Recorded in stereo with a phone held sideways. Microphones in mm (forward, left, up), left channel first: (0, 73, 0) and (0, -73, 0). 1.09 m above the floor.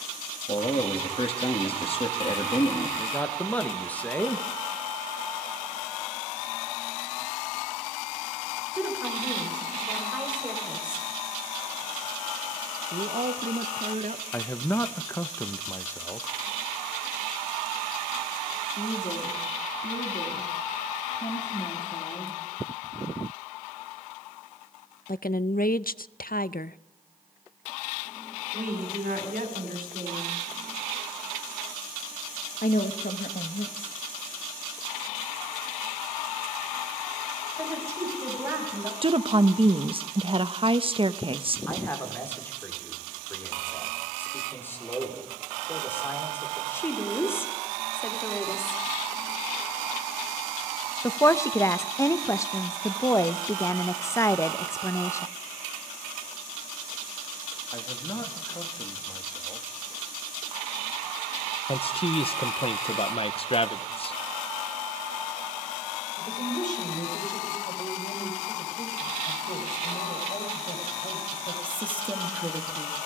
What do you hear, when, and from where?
0.5 s a man speaking: 40° left (ahead or behind), 2.5 m
3.0 s a man speaking: 10° left (ahead or behind), 1.5 m
8.7 s a woman speaking: 5° right (ahead or behind), 4.5 m
12.9 s a man speaking: 55° right (ahead or behind), 1.0 m
14.3 s a man speaking: 20° left (ahead or behind), 0.6 m
18.8 s a woman speaking: 55° left (ahead or behind), 3 m
25.1 s a woman speaking: 80° left, 0.5 m
28.5 s a woman speaking: 70° right (ahead or behind), 4.5 m
32.6 s a woman speaking: 70° left (ahead or behind), 1.4 m
37.6 s a woman speaking: 20° right (ahead or behind), 7.5 m
39.0 s a woman speaking: 40° right (ahead or behind), 0.9 m
41.7 s a man speaking: 15° left (ahead or behind), 4 m
46.7 s a woman speaking: 15° left (ahead or behind), 2.5 m
51.0 s a woman speaking: 20° left (ahead or behind), 0.6 m
57.7 s a man speaking: 30° left (ahead or behind), 1.9 m
61.7 s a man speaking: 40° left (ahead or behind), 0.7 m
66.2 s a woman speaking: 60° left (ahead or behind), 5 m
71.6 s a woman speaking: 10° right (ahead or behind), 2.0 m